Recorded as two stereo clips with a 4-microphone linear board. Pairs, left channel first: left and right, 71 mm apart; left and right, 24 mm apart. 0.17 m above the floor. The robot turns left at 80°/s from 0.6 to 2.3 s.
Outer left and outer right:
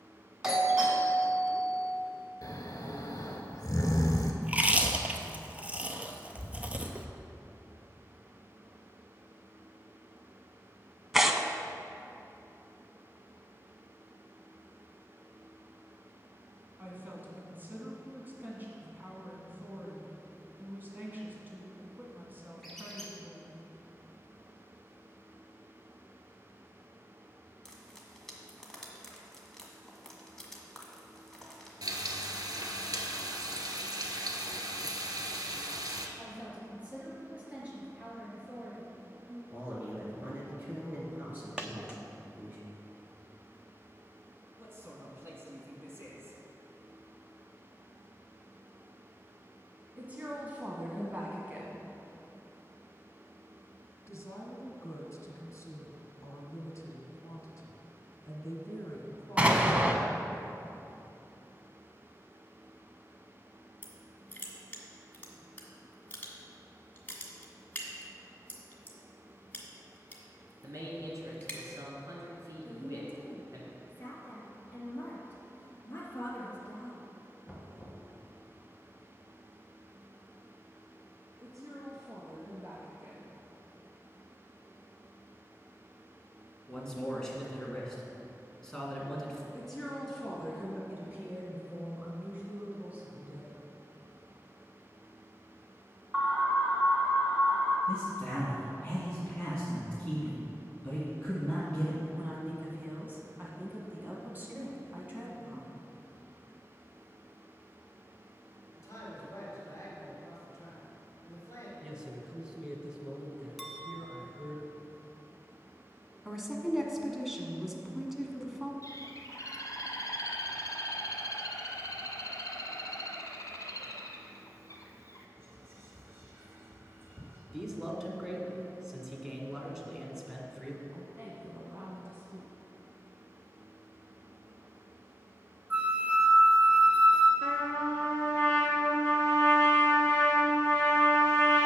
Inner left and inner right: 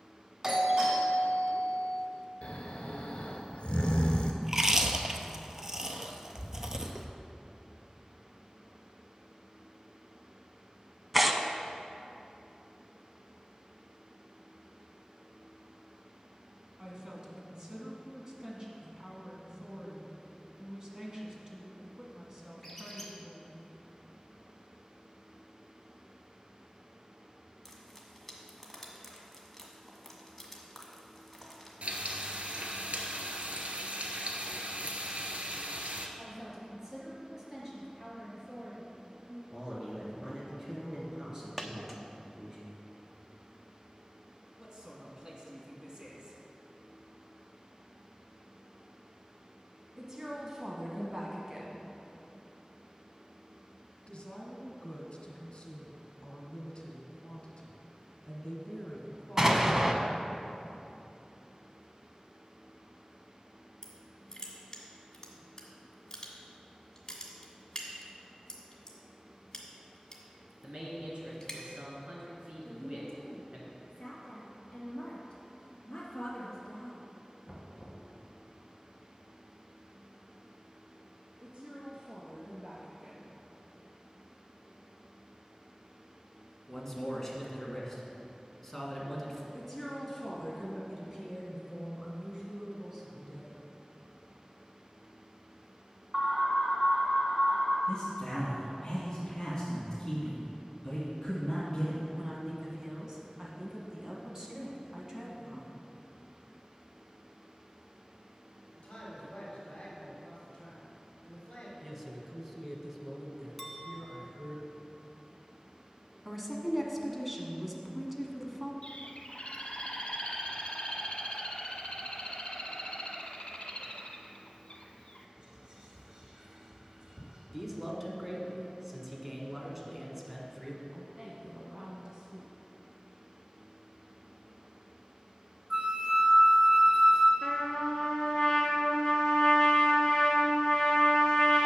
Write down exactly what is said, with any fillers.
I felt a considerable extension of power and authority, and was anxious to acquit myself triumphantly. I felt a considerable extension of power and authority. All of you have one opportune and possible conclusion. What sort of place do you think this is? It's your old father come back again. Desirable goods to consume are limited in quantity, and they vary in quality. The main entrance is some hundred feet in width. Sat down and learned. My father was gone. It's your old father come back again. Once more she lifted her wrist, saw that it wanted. It's your old father come back. It appeared in form unusually repulsive today. This valley had his past in its keeping, but he could not get it. When I think of hills, I think of the upward strength I travel on. Time is right, diagonal across the track. Yes, and it comes to me at this moment that here I heard. Our second expedition was appointed for the fall. These loved him greatly, since he gained largely and spent freely. Thank you for allowing us to speak.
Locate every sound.
0.4 s a doorbell: 15° right, 1.8 m; by 1.9 s 120° right, 1.8 m
2.4 s snoring: 55° left (ahead or behind), 0.9 m
4.4 s chewing: 20° right (ahead or behind), 0.7 m
11.1 s tearing paper: 5° right (ahead or behind), 0.5 m
16.8 s a woman speaking: 30° right (ahead or behind), 1.8 m
22.6 s a squeak: 5° left (ahead or behind), 2.0 m
27.6 s frying: 5° left (ahead or behind), 1.4 m
31.8 s frying: 70° right (ahead or behind), 0.9 m
36.2 s a woman speaking: 20° right (ahead or behind), 3 m
39.5 s a man speaking: 25° right (ahead or behind), 2.5 m
41.6 s a dropped coin: 10° right (ahead or behind), 0.9 m
44.6 s a man speaking: 40° right (ahead or behind), 1.5 m
50.0 s a woman speaking: 25° right (ahead or behind), 1.0 m
54.1 s a woman speaking: 45° left (ahead or behind), 1.5 m
59.4 s an explosion: 20° right (ahead or behind), 0.8 m
63.8 s crushing: 25° left (ahead or behind), 1.4 m
70.6 s a man speaking: 55° right (ahead or behind), 2.5 m
72.7 s a woman speaking: 25° left (ahead or behind), 2.5 m
77.5 s knocking: 10° right (ahead or behind), 1.6 m
81.4 s a woman speaking: 55° right (ahead or behind), 2.5 m
86.7 s a man speaking: 10° left (ahead or behind), 1.8 m
89.5 s a woman speaking: 5° left (ahead or behind), 2.5 m
90.9 s a woman speaking: 20° right (ahead or behind), 1.9 m
96.1 s an alarm: 5° right (ahead or behind), 1.9 m
97.9 s a man speaking: 15° left (ahead or behind), 1.8 m
102.2 s a woman speaking: 25° right (ahead or behind), 1.7 m
108.8 s a man speaking: 45° left (ahead or behind), 3 m
111.8 s a man speaking: 15° right (ahead or behind), 1.1 m
113.6 s a clink: 5° right (ahead or behind), 0.8 m
116.2 s a woman speaking: 5° right (ahead or behind), 1.2 m
118.8 s a bird: 55° left (ahead or behind), 1.0 m
125.4 s whispering: 35° right (ahead or behind), 2.5 m
127.5 s a man speaking: 5° right (ahead or behind), 1.5 m
130.9 s a woman speaking: 35° right (ahead or behind), 1.3 m
135.7 s a flute: 25° right (ahead or behind), 0.9 m
137.4 s a trumpet: 25° left (ahead or behind), 2.5 m